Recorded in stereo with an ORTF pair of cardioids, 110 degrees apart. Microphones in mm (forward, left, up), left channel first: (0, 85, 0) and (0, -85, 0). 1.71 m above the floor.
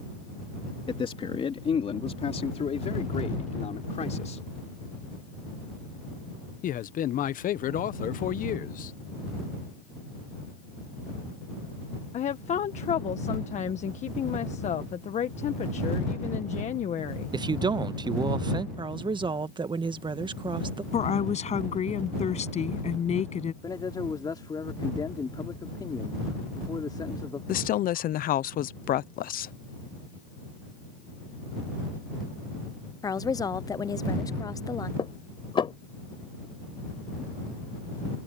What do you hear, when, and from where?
0.9 s a man speaking: 30° left; by 4.4 s 40° left
6.6 s a man speaking: 55° left
12.1 s a woman speaking: 45° left
17.3 s a man speaking: 25° right
18.8 s a woman speaking: 30° right
20.9 s a woman speaking: 40° left
23.6 s a man speaking: 25° left
27.5 s a woman speaking: 55° left
33.0 s a woman speaking: 20° left
35.0 s dishes clattering: 30° left